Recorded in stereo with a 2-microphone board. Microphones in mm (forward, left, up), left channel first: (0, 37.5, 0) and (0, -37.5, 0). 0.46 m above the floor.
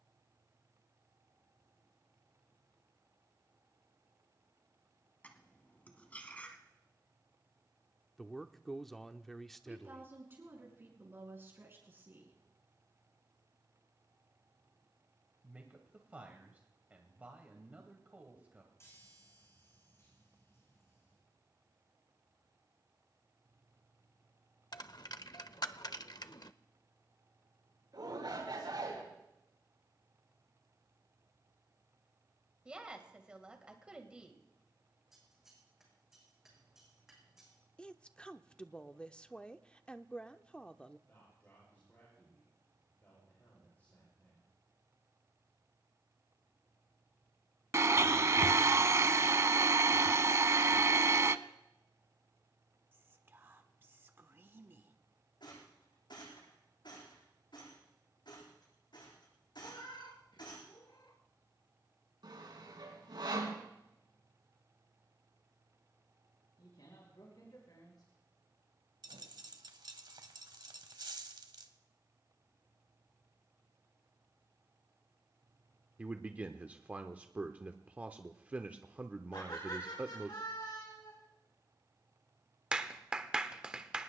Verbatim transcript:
The work goes on very steadily. three thousand two hundred feet below us stretched the sea. Make up the fires and buy another coal scuttle. Yes, says Illuck, I could indeed. It's comfortable this way, and Grandfather... Doc dropped his graffiti. Felt the helmet sat down. Stop screaming. You cannot brook interference. He would begin his final spurt and, if possible, finish the hundred miles at his utmost...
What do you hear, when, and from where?
5.2 s cutlery clinking: 20° left (ahead or behind), 2.0 m
8.2 s a man speaking: 5° left (ahead or behind), 0.7 m
9.7 s a woman speaking: 30° right (ahead or behind), 5 m
15.4 s a man speaking: 20° right (ahead or behind), 2 m
18.8 s a chime: 35° left (ahead or behind), 10 m
24.7 s a dropped coin: 65° left (ahead or behind), 0.6 m
27.9 s a shout: 70° right (ahead or behind), 7.5 m
32.6 s a woman speaking: 15° right (ahead or behind), 2.5 m
35.1 s scissors: 5° right (ahead or behind), 6.5 m
37.8 s a woman speaking: 15° left (ahead or behind), 0.7 m
41.1 s a man speaking: 25° left (ahead or behind), 9.5 m
47.7 s a blender: 40° right (ahead or behind), 0.6 m
52.9 s whispering: 30° right (ahead or behind), 0.8 m
55.4 s a rattle: 85° left, 10 m
59.6 s a cat meowing: 85° left, 2.5 m
62.2 s sawing: 75° right (ahead or behind), 5 m
66.6 s a man speaking: 70° left (ahead or behind), 4.5 m
69.0 s a dropped coin: 80° right, 1.4 m
76.0 s a man speaking: 20° right (ahead or behind), 0.8 m
79.3 s laughter: 75° left (ahead or behind), 4 m
82.7 s a clap: 10° right (ahead or behind), 1.2 m